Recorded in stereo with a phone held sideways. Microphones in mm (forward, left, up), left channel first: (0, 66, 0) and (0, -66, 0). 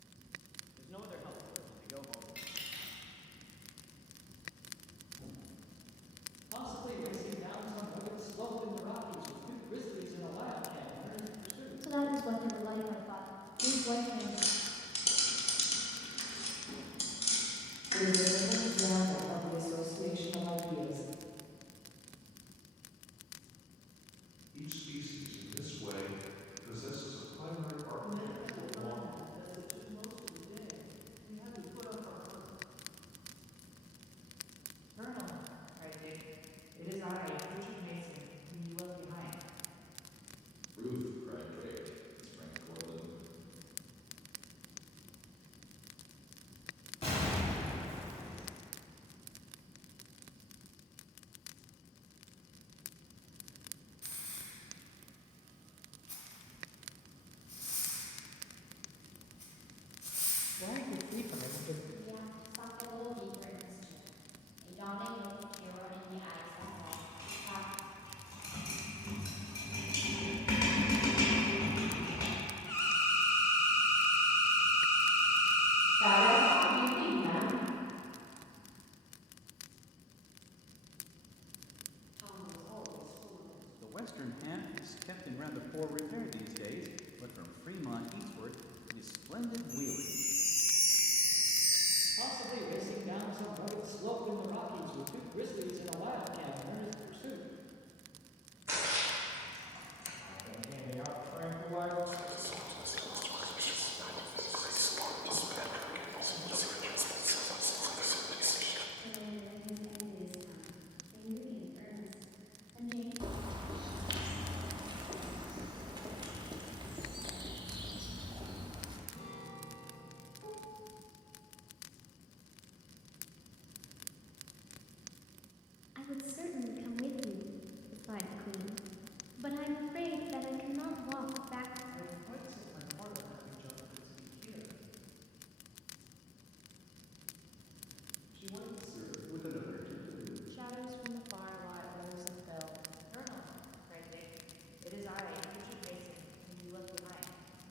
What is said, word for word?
There's no other help for it when they go home. Possibly racing down some rugged slope in the Rockies with two grizzlies in a wildcat under pursuit. So that is what they were like, I thought. These white men. It is a simple example of the association of ideas. Each species in this way possesses a primary archetype for belonging. We have to put up our Colonel, cried Dick. It is I, Richard Mason, whom you left behind. Ruth, cried Drake, and sprang toward them. Why are you sleeping? Yeah, something a little deeper in this trip. A dawning look of terror in the eyes of all. Sarah, what do you think, ma'am? Tom was always full of it. The western half is kept in rather poor repair these days, but from Fremont eastward, it is splendid wheeling. Possibly racing down some rugged slope in the Rockies with two grizzlies in a wildcat in earnest pursuit. I've been handing out tranquil wild. I would certainly come with you, replied the Queen, but I'm afraid that I cannot walk back. I would quite sit my heart on having Jonathan to be here. She went to serve with another two. Shadows from the firelight rose and fell. Colonel, cried Dick, it is I, Richard Mason, whom you left behind.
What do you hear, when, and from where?
0.8 s a man speaking: 10° left (ahead or behind), 0.8 m
2.4 s a dropped coin: 10° right (ahead or behind), 0.9 m
5.2 s a thud: 40° right (ahead or behind), 2.0 m
6.5 s a man speaking: 50° left (ahead or behind), 1.4 m
11.8 s a woman speaking: 30° left (ahead or behind), 0.8 m
13.6 s tapping: 50° left (ahead or behind), 0.9 m
17.9 s a woman speaking: 25° left (ahead or behind), 1.6 m
24.5 s a man speaking: 20° left (ahead or behind), 2.5 m
28.0 s a woman speaking: 30° right (ahead or behind), 1.8 m
35.0 s a woman speaking: 25° right (ahead or behind), 1.1 m
40.8 s a man speaking: 5° right (ahead or behind), 2 m
47.0 s an explosion: 50° left (ahead or behind), 2.0 m
54.0 s a hiss: 60° left (ahead or behind), 1.1 m
60.6 s a man speaking: 65° left (ahead or behind), 0.6 m
61.9 s a woman speaking: 60° left (ahead or behind), 1.9 m
66.6 s a rattle: 30° left (ahead or behind), 1.4 m
72.7 s an alarm: 20° left (ahead or behind), 0.8 m
76.0 s a woman speaking: 65° left (ahead or behind), 2 m
82.2 s a woman speaking: 10° left (ahead or behind), 1.4 m
83.8 s a man speaking: 30° left (ahead or behind), 0.6 m
89.7 s a chime: 40° left (ahead or behind), 1.3 m
92.2 s a man speaking: 70° right (ahead or behind), 0.8 m
98.7 s a splash: 20° right (ahead or behind), 1.4 m
100.2 s a man speaking: centre (ahead or behind), 1.2 m
102.1 s whispering: 15° right (ahead or behind), 0.5 m
109.0 s a woman speaking: 40° right (ahead or behind), 2.5 m
113.2 s a bird: 35° right (ahead or behind), 0.6 m
119.1 s a guitar: 50° left (ahead or behind), 1.1 m
120.4 s dishes clattering: 75° left (ahead or behind), 1.0 m
126.0 s a woman speaking: 10° right (ahead or behind), 0.7 m
131.9 s a woman speaking: 15° left (ahead or behind), 1.2 m
138.3 s a man speaking: 45° left (ahead or behind), 1.7 m
140.5 s a woman speaking: 30° right (ahead or behind), 0.6 m
143.1 s a woman speaking: 25° left (ahead or behind), 1.0 m